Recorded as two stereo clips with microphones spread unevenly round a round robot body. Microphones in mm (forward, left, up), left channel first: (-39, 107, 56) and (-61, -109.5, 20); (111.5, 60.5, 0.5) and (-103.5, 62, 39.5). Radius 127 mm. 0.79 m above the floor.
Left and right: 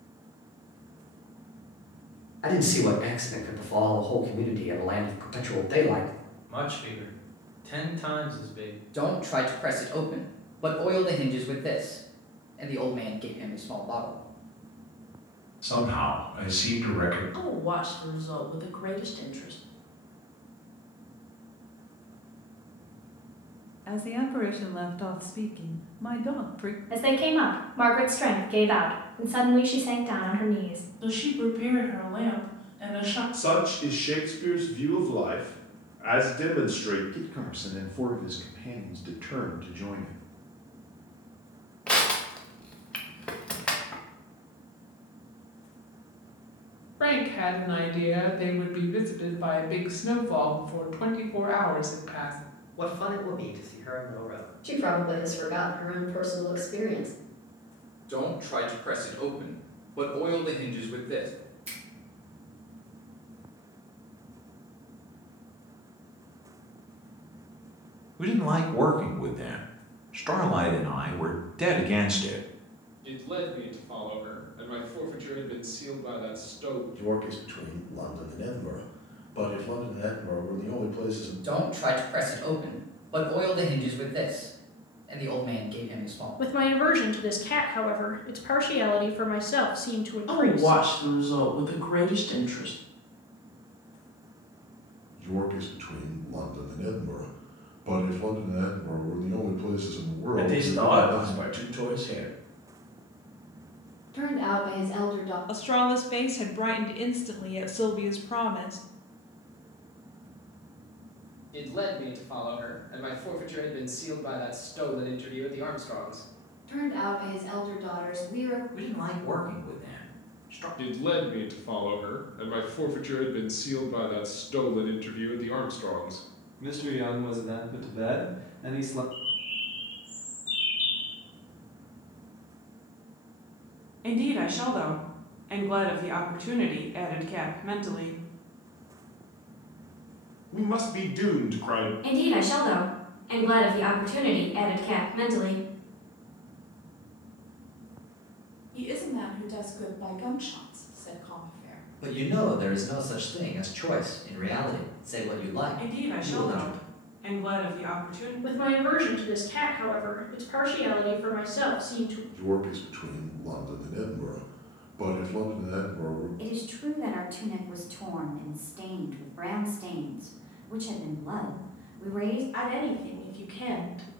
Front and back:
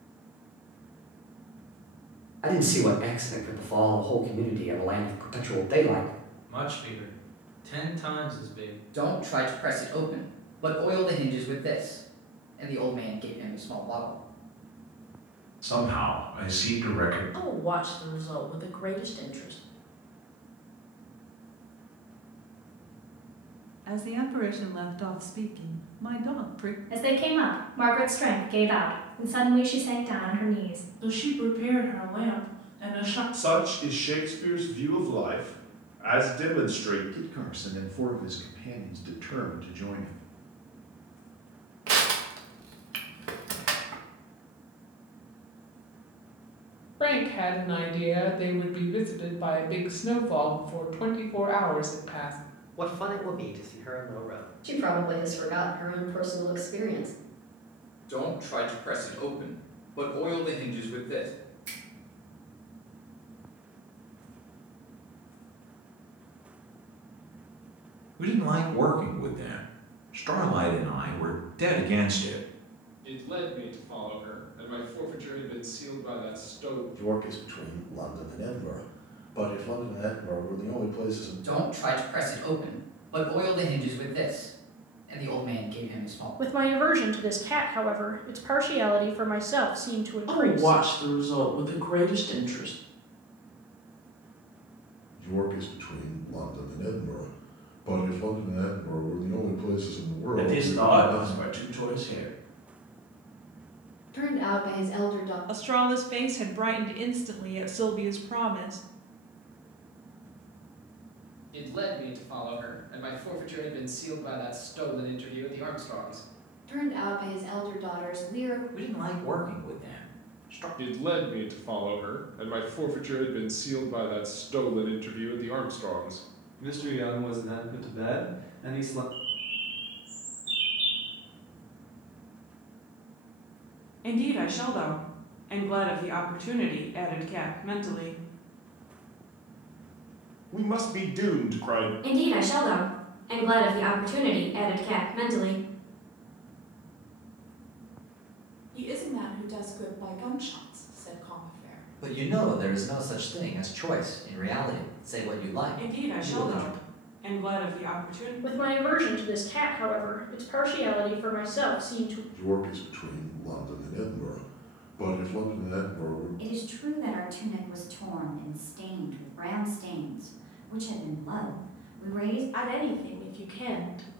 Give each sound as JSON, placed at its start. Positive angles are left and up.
{"t": 2.4, "sound": "a man speaking", "azimuth_deg": 90, "distance_m": 1.2}
{"t": 6.5, "sound": "a man speaking", "azimuth_deg": 170, "distance_m": 1.4}
{"t": 8.9, "sound": "a man speaking", "azimuth_deg": -175, "distance_m": 0.6}
{"t": 15.6, "sound": "a man speaking", "azimuth_deg": 150, "distance_m": 1.8}
{"t": 17.3, "sound": "a woman speaking", "azimuth_deg": 75, "distance_m": 0.9}
{"t": 23.9, "sound": "a woman speaking", "azimuth_deg": 170, "distance_m": 0.6}
{"t": 26.9, "sound": "a woman speaking", "azimuth_deg": -160, "distance_m": 0.9}
{"t": 31.0, "sound": "a woman speaking", "azimuth_deg": -175, "distance_m": 1.6}
{"t": 33.3, "sound": "a man speaking", "azimuth_deg": 125, "distance_m": 1.4}
{"t": 37.1, "sound": "a man speaking", "azimuth_deg": -165, "distance_m": 0.6}
{"t": 41.9, "sound": "crushing", "azimuth_deg": 175, "distance_m": 0.6}
{"t": 47.0, "sound": "a woman speaking", "azimuth_deg": 60, "distance_m": 0.8}
{"t": 52.8, "sound": "a man speaking", "azimuth_deg": 75, "distance_m": 0.8}
{"t": 54.6, "sound": "a woman speaking", "azimuth_deg": 145, "distance_m": 1.8}
{"t": 58.1, "sound": "a man speaking", "azimuth_deg": -10, "distance_m": 0.9}
{"t": 61.7, "sound": "a finger snap", "azimuth_deg": -140, "distance_m": 1.1}
{"t": 68.2, "sound": "a man speaking", "azimuth_deg": -165, "distance_m": 0.7}
{"t": 73.0, "sound": "a man speaking", "azimuth_deg": -145, "distance_m": 1.3}
{"t": 76.9, "sound": "a man speaking", "azimuth_deg": 35, "distance_m": 0.9}
{"t": 81.4, "sound": "a man speaking", "azimuth_deg": -160, "distance_m": 1.4}
{"t": 86.4, "sound": "a woman speaking", "azimuth_deg": 95, "distance_m": 0.5}
{"t": 90.3, "sound": "a woman speaking", "azimuth_deg": 100, "distance_m": 1.1}
{"t": 95.2, "sound": "a man speaking", "azimuth_deg": -55, "distance_m": 0.8}
{"t": 100.4, "sound": "a man speaking", "azimuth_deg": -165, "distance_m": 1.2}
{"t": 104.1, "sound": "a woman speaking", "azimuth_deg": 10, "distance_m": 0.5}
{"t": 105.5, "sound": "a woman speaking", "azimuth_deg": 135, "distance_m": 0.5}
{"t": 111.5, "sound": "a man speaking", "azimuth_deg": 165, "distance_m": 1.2}
{"t": 116.7, "sound": "a woman speaking", "azimuth_deg": 135, "distance_m": 1.7}
{"t": 118.7, "sound": "a man speaking", "azimuth_deg": 80, "distance_m": 1.1}
{"t": 120.8, "sound": "a man speaking", "azimuth_deg": 95, "distance_m": 0.5}
{"t": 126.6, "sound": "a man speaking", "azimuth_deg": -135, "distance_m": 1.7}
{"t": 129.1, "sound": "a bird", "azimuth_deg": 135, "distance_m": 1.8}
{"t": 134.0, "sound": "a woman speaking", "azimuth_deg": -50, "distance_m": 0.6}
{"t": 140.5, "sound": "a man speaking", "azimuth_deg": 100, "distance_m": 0.8}
{"t": 142.0, "sound": "a woman speaking", "azimuth_deg": 105, "distance_m": 1.4}
{"t": 148.7, "sound": "a woman speaking", "azimuth_deg": 140, "distance_m": 1.6}
{"t": 152.0, "sound": "a man speaking", "azimuth_deg": 100, "distance_m": 1.0}
{"t": 155.8, "sound": "a woman speaking", "azimuth_deg": 110, "distance_m": 1.6}
{"t": 158.4, "sound": "a woman speaking", "azimuth_deg": 55, "distance_m": 0.7}
{"t": 162.3, "sound": "a man speaking", "azimuth_deg": -50, "distance_m": 0.6}
{"t": 166.4, "sound": "a woman speaking", "azimuth_deg": -170, "distance_m": 1.2}
{"t": 172.5, "sound": "a woman speaking", "azimuth_deg": 50, "distance_m": 0.7}